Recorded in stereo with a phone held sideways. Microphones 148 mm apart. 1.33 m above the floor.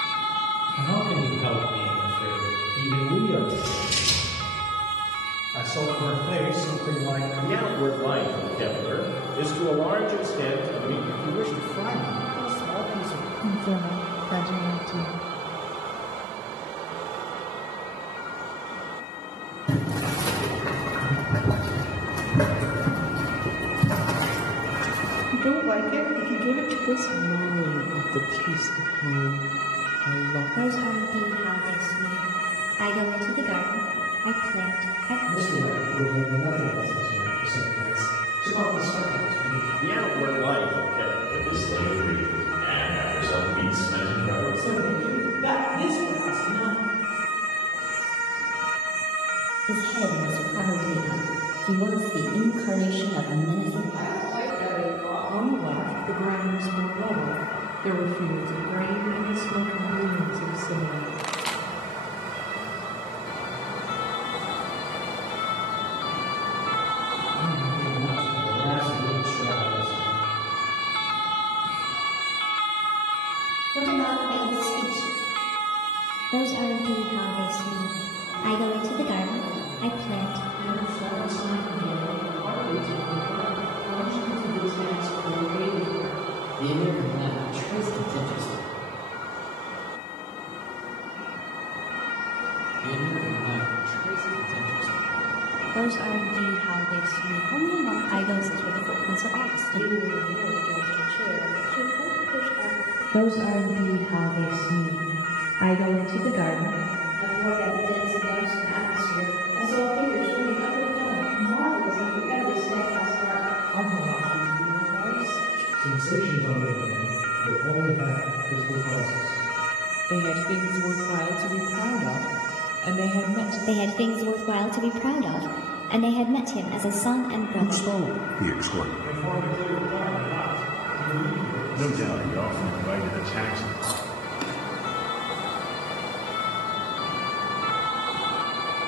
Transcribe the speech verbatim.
How can you help me, I'm afraid? Even we are afraid. I saw on her face something like, the outward life of Kepler is to a large extent a meek. You wish to fry me? A small piece of infernal fragility. You don't like it? If you give it to this man, the piece of home, I love it. There's something how they sleep. I go into the garden, I plant, I plant. Mister Wright would have nothing else to for some nights. Just on the start. The outward life of Kepler is slavery, and after some beats and troubles. So they do that this class, not. His head was probably up. He was the incarnation of a menacing. I don't like that. On the left, the ground was more level. There were fields of grain and the smoke and ruins of similar. What about Faye's speech? Those are indeed how they sleep. I go into the garden, I plant, and the flowers find me and partly to the garden. Functions of the text for waiting work. The American language is interesting. The American language is interesting. Those are indeed how they sleep. Only one I goes through the footprints of Augustine. Those are indeed how they sleep. I go into the garden. Avoid that dense and dark atmosphere. I saw figures swimming up and down, marvelous into every steadfast dark. Unlocking your voice. Sensations on the brain will only have physical causes. They had things worthwhile to be proud of, and they had met. They had things worthwhile to be proud of, and they had met him as a son and brother. So, he exclaimed. No doubt he often invited a taxi.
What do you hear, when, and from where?
0.8 s a man speaking: 65° left (ahead or behind), 1.6 m
3.5 s scissors: 50° left (ahead or behind), 4.5 m
5.5 s a man speaking: 15° right (ahead or behind), 2.0 m
7.4 s a man speaking: 15° left (ahead or behind), 1.6 m
11.1 s a man speaking: centre (ahead or behind), 1.5 m
13.4 s a woman speaking: 20° left (ahead or behind), 0.6 m
19.7 s boiling: 25° left (ahead or behind), 1.1 m
25.3 s a woman speaking: 50° right (ahead or behind), 0.9 m
26.9 s a woman speaking: 40° left (ahead or behind), 0.7 m
30.6 s a woman speaking: 60° right (ahead or behind), 0.7 m
35.3 s a man speaking: 10° left (ahead or behind), 4 m
39.8 s a man speaking: 15° left (ahead or behind), 2.0 m
41.3 s a man speaking: 30° left (ahead or behind), 4.5 m
44.6 s a woman speaking: 50° left (ahead or behind), 4.5 m
49.7 s a woman speaking: 30° right (ahead or behind), 1.5 m
53.9 s a woman speaking: 85° left, 3 m
55.3 s a woman speaking: 55° right (ahead or behind), 0.9 m
61.2 s a pop: 5° left (ahead or behind), 0.6 m
67.3 s a man speaking: 35° left (ahead or behind), 3 m
73.8 s a woman speaking: 50° left (ahead or behind), 2 m
76.3 s a woman speaking: 55° left (ahead or behind), 0.6 m
80.6 s a woman speaking: 35° right (ahead or behind), 2.5 m
86.6 s a man speaking: 70° left (ahead or behind), 4 m
92.8 s a man speaking: 30° left (ahead or behind), 1.4 m
95.8 s a woman speaking: 5° right (ahead or behind), 0.8 m
97.5 s a woman speaking: 25° left (ahead or behind), 0.7 m
99.7 s a woman speaking: 50° right (ahead or behind), 1.1 m
103.1 s a woman speaking: 85° left, 0.7 m
107.2 s a woman speaking: 80° left, 4 m
113.7 s a woman speaking: 55° right (ahead or behind), 1.7 m
115.8 s a man speaking: 70° left (ahead or behind), 1.7 m
120.1 s a woman speaking: 35° left (ahead or behind), 0.8 m
123.7 s a woman speaking: 45° left (ahead or behind), 0.6 m
127.6 s a man speaking: 20° left (ahead or behind), 0.6 m
129.0 s a man speaking: 20° right (ahead or behind), 3 m
131.8 s a man speaking: 10° left (ahead or behind), 1.1 m
133.8 s chewing: 30° left (ahead or behind), 0.8 m